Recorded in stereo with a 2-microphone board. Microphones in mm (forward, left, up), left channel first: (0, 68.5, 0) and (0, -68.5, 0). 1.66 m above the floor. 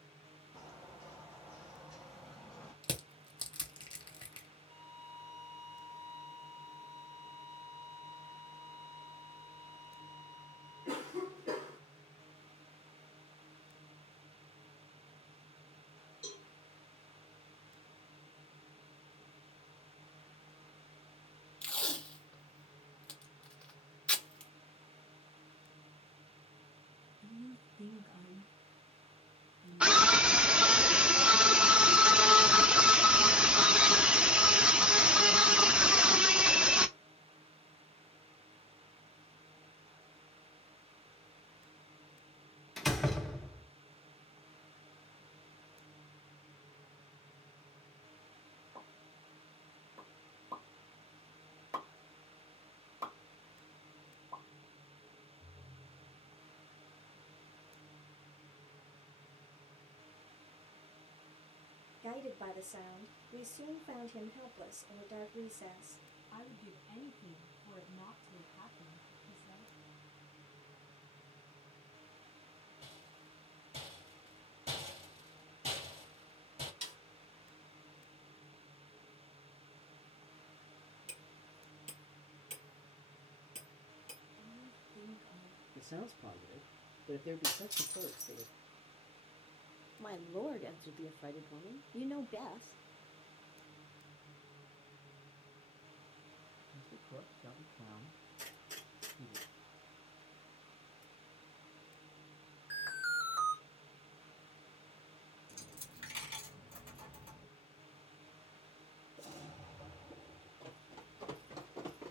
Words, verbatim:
Guided by the sound, we soon found him helpless in a dark recess. I would give anything for it not to have happened, he said. It sounds positive, but if there be such reports that if My lord, answered the affrighted woman, you know best. Mister Crook got the crown.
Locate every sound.
0.5 s footsteps: 35° right (ahead or behind), 2.5 m; by 2.7 s 15° left (ahead or behind), 1.9 m
2.8 s crushing: 40° left (ahead or behind), 0.7 m
4.7 s a violin: 70° right (ahead or behind), 3 m
10.8 s a cough: 80° right, 1.3 m
16.2 s a cowbell: 55° right (ahead or behind), 2 m
21.6 s tape being pulled: 10° left (ahead or behind), 0.7 m
27.2 s a woman speaking: 50° right (ahead or behind), 1.5 m
29.8 s a scream: 10° right (ahead or behind), 0.5 m
42.8 s a door slam: centre (ahead or behind), 0.8 m
48.8 s a pop: 25° right (ahead or behind), 1.0 m
55.4 s a ringtone: 65° right (ahead or behind), 2.5 m
62.0 s a woman speaking: 70° right (ahead or behind), 1.4 m
66.3 s a woman speaking: 45° left (ahead or behind), 0.7 m
72.8 s a rattle: 60° right (ahead or behind), 3 m
76.8 s a snare drum: 65° right (ahead or behind), 2.5 m
81.1 s hammering: 55° right (ahead or behind), 2 m
84.4 s a woman speaking: 75° right (ahead or behind), 1.9 m
85.8 s a man speaking: 75° right (ahead or behind), 1.3 m
87.4 s breaking glass: 30° right (ahead or behind), 1.0 m
90.0 s a woman speaking: 15° left (ahead or behind), 0.6 m
96.7 s a man speaking: 25° right (ahead or behind), 0.6 m
98.4 s a gunshot: 75° right (ahead or behind), 1.3 m
102.7 s an alarm: 20° right (ahead or behind), 1.2 m
105.5 s a dropped coin: 45° right (ahead or behind), 1.5 m
109.2 s an explosion: 60° right (ahead or behind), 2.5 m
110.6 s running footsteps: 45° right (ahead or behind), 2.5 m; by 112.1 s 20° right (ahead or behind), 1.7 m